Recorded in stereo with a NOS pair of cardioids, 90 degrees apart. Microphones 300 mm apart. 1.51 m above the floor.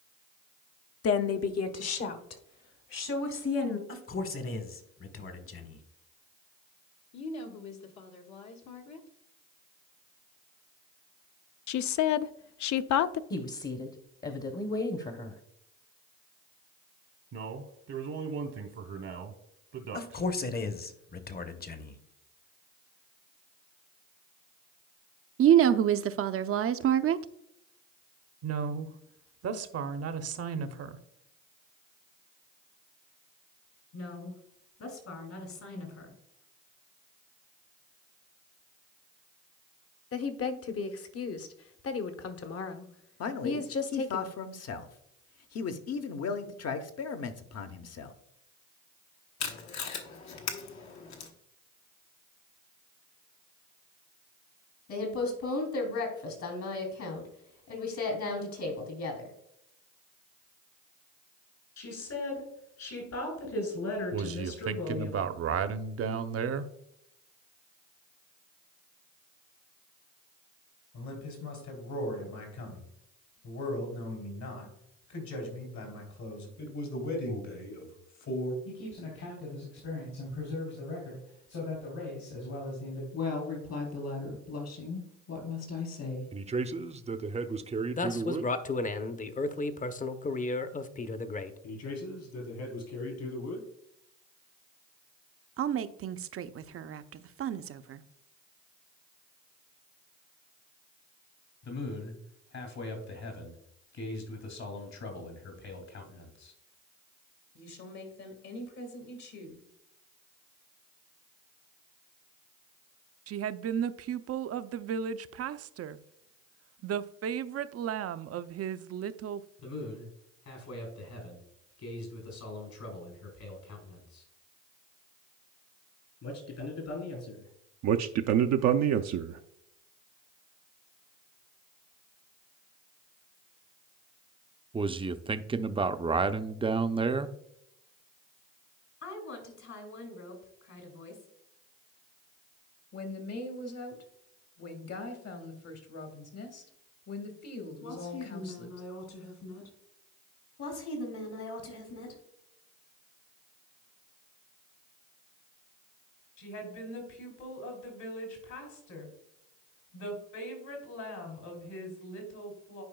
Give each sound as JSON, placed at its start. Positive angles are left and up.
{"t": 1.0, "sound": "a woman speaking", "azimuth_deg": 50, "distance_m": 0.6}
{"t": 3.9, "sound": "a man speaking", "azimuth_deg": 45, "distance_m": 1.4}
{"t": 7.1, "sound": "a woman speaking", "azimuth_deg": 70, "distance_m": 1.4}
{"t": 11.7, "sound": "a woman speaking", "azimuth_deg": 70, "distance_m": 0.5}
{"t": 13.3, "sound": "a woman speaking", "azimuth_deg": 30, "distance_m": 0.9}
{"t": 17.3, "sound": "a man speaking", "azimuth_deg": -55, "distance_m": 1.0}
{"t": 19.9, "sound": "a man speaking", "azimuth_deg": 35, "distance_m": 0.9}
{"t": 25.4, "sound": "a woman speaking", "azimuth_deg": -50, "distance_m": 0.5}
{"t": 28.4, "sound": "a woman speaking", "azimuth_deg": -55, "distance_m": 0.8}
{"t": 33.9, "sound": "a woman speaking", "azimuth_deg": 60, "distance_m": 3.0}
{"t": 40.1, "sound": "a woman speaking", "azimuth_deg": 50, "distance_m": 1.0}
{"t": 43.2, "sound": "a man speaking", "azimuth_deg": 60, "distance_m": 0.9}
{"t": 49.4, "sound": "tape being pulled", "azimuth_deg": 70, "distance_m": 1.1}
{"t": 54.9, "sound": "a woman speaking", "azimuth_deg": 65, "distance_m": 3.0}
{"t": 61.8, "sound": "a woman speaking", "azimuth_deg": 65, "distance_m": 4.0}
{"t": 64.1, "sound": "a man speaking", "azimuth_deg": -50, "distance_m": 0.8}
{"t": 70.9, "sound": "a man speaking", "azimuth_deg": 70, "distance_m": 3.0}
{"t": 76.6, "sound": "a man speaking", "azimuth_deg": 70, "distance_m": 2.5}
{"t": 78.7, "sound": "a man speaking", "azimuth_deg": 70, "distance_m": 3.0}
{"t": 83.1, "sound": "a woman speaking", "azimuth_deg": 65, "distance_m": 3.5}
{"t": 86.3, "sound": "a man speaking", "azimuth_deg": -20, "distance_m": 0.6}
{"t": 88.0, "sound": "a man speaking", "azimuth_deg": 25, "distance_m": 0.7}
{"t": 91.6, "sound": "a man speaking", "azimuth_deg": 65, "distance_m": 3.5}
{"t": 95.6, "sound": "a woman speaking", "azimuth_deg": -50, "distance_m": 0.6}
{"t": 101.6, "sound": "a man speaking", "azimuth_deg": 70, "distance_m": 2.5}
{"t": 107.5, "sound": "a woman speaking", "azimuth_deg": 65, "distance_m": 1.9}
{"t": 113.3, "sound": "a woman speaking", "azimuth_deg": -55, "distance_m": 0.5}
{"t": 119.6, "sound": "a man speaking", "azimuth_deg": 70, "distance_m": 4.0}
{"t": 126.2, "sound": "a man speaking", "azimuth_deg": 65, "distance_m": 3.5}
{"t": 127.8, "sound": "a man speaking", "azimuth_deg": -60, "distance_m": 0.5}
{"t": 134.7, "sound": "a man speaking", "azimuth_deg": -20, "distance_m": 0.5}
{"t": 139.0, "sound": "a woman speaking", "azimuth_deg": 60, "distance_m": 2.5}
{"t": 142.9, "sound": "a woman speaking", "azimuth_deg": 55, "distance_m": 1.7}
{"t": 147.8, "sound": "a woman speaking", "azimuth_deg": 65, "distance_m": 3.5}
{"t": 150.6, "sound": "a woman speaking", "azimuth_deg": 65, "distance_m": 3.0}
{"t": 156.4, "sound": "a woman speaking", "azimuth_deg": 70, "distance_m": 3.0}